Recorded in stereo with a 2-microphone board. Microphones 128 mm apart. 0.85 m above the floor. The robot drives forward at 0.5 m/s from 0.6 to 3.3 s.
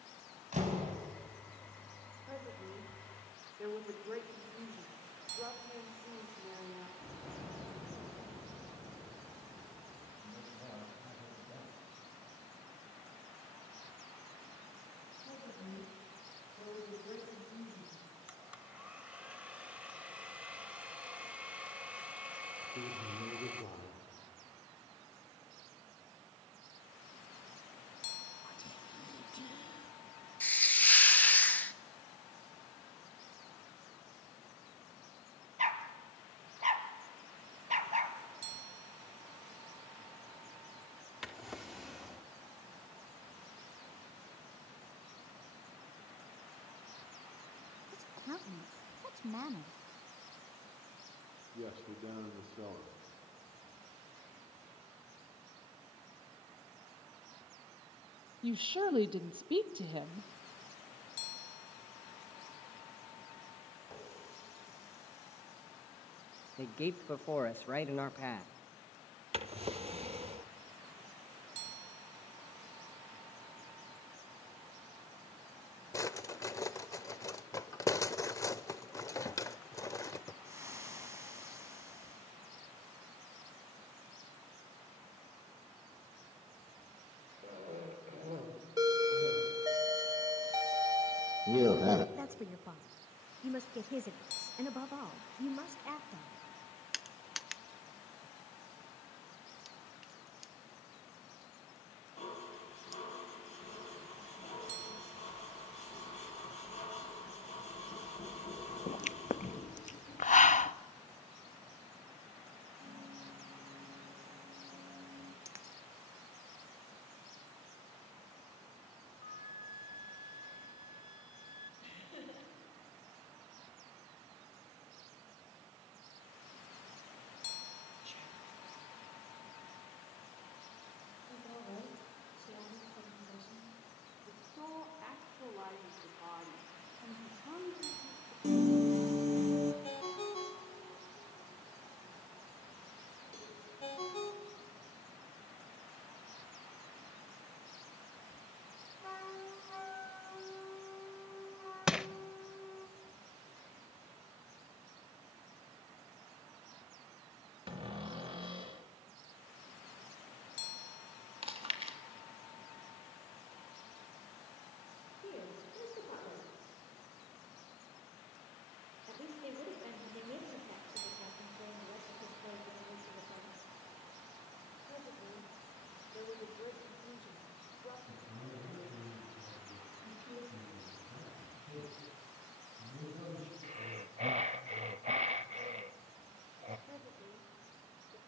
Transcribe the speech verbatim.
Presently, there was a great confusion. Rough hands seized Marianne. No doubt I have done it. Presently, there was a great confusion. There was no reply. Such countenance, such manners. Yes, we're down in the cellar. You surely didn't speak to him. They gaped before us, right in our path. You have it. That's for your father. You must get his advice, and above all, you must act on it. Is it all right? She added, suddenly blushing. The soul actualizes the body, and the hunger takes the Here, where's the butler? At least they would have been had they made an attack, said the captain, throwing the rest of his clothes within reach of the furnace. Presently, there was a great confusion. Rough. No, that means that you can't make an attack, can't you? You're rubbish. Presently,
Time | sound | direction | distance
0.5 | a door slam | 75° right (ahead or behind) | 4.5 m
2.3 | a woman speaking | 20° right (ahead or behind) | 3.5 m
7.0 | an explosion | centre (ahead or behind) | 9.5 m
10.2 | a man speaking | centre (ahead or behind) | 5.5 m
15.2 | a woman speaking | 80° left | 7 m
18.3 | a blender | 10° right (ahead or behind) | 1.4 m
22.6 | a man speaking | 55° left (ahead or behind) | 2.5 m
28.4 | whispering | 35° left (ahead or behind) | 0.6 m
30.4 | a hiss | 10° left (ahead or behind) | 0.7 m
35.6 | a dog barking | 75° right (ahead or behind) | 2 m
41.2 | a drawer | centre (ahead or behind) | 1.1 m
47.9 | a woman speaking | 25° right (ahead or behind) | 0.6 m
51.5 | a man speaking | 50° right (ahead or behind) | 2 m
58.4 | a woman speaking | 45° right (ahead or behind) | 0.6 m
63.9 | a running tap | 20° left (ahead or behind) | 4 m
66.6 | a man speaking | 15° left (ahead or behind) | 0.7 m
69.3 | a drawer | 55° right (ahead or behind) | 0.9 m
75.9 | a drawer | 25° left (ahead or behind) | 0.7 m
80.4 | frying | 25° right (ahead or behind) | 2.5 m
87.4 | a cough | 75° right (ahead or behind) | 4 m
88.8 | a doorbell | 30° right (ahead or behind) | 1.0 m
92.2 | a woman speaking | 15° right (ahead or behind) | 1.0 m
96.9 | crushing | centre (ahead or behind) | 0.6 m
102.2 | dishes clattering | 65° left (ahead or behind) | 5 m
108.9 | a pop | 80° left | 0.6 m
112.8 | a piano | 60° right (ahead or behind) | 2.5 m
115.5 | a dropped coin | 20° right (ahead or behind) | 1.0 m
119.2 | a flute | 75° left (ahead or behind) | 1.8 m
121.8 | laughter | 55° left (ahead or behind) | 3.5 m
128.0 | whispering | 60° right (ahead or behind) | 1.9 m
131.3 | a woman speaking | 45° left (ahead or behind) | 4 m
134.3 | a woman speaking | 15° right (ahead or behind) | 2.5 m
138.4 | a piano | 70° right (ahead or behind) | 2.5 m
139.8 | a ringtone | 50° left (ahead or behind) | 2.5 m
143.3 | a cowbell | 85° right | 8 m
149.0 | a flute | 10° left (ahead or behind) | 1.8 m
151.9 | crushing | 5° right (ahead or behind) | 0.7 m
157.7 | a cupboard door | 40° right (ahead or behind) | 2.0 m
161.4 | chewing | 50° right (ahead or behind) | 1.9 m
165.2 | a woman speaking | 70° left (ahead or behind) | 4 m
169.1 | a woman speaking | 60° right (ahead or behind) | 3 m
174.9 | a woman speaking | 40° left (ahead or behind) | 3.5 m
178.1 | a man speaking | 75° right (ahead or behind) | 9.5 m
183.6 | breathing | 60° right (ahead or behind) | 0.8 m
186.9 | a woman speaking | 30° right (ahead or behind) | 3 m